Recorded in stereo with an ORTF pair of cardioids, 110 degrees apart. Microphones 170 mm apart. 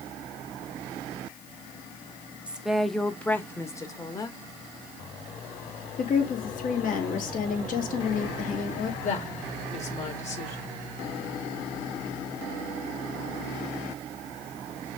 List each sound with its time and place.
2.5 s a woman speaking: 5° right, 1.2 m; by 4.4 s 25° left, 1.8 m
6.0 s a woman speaking: 50° left, 2.5 m
9.0 s a woman speaking: 45° left, 3.5 m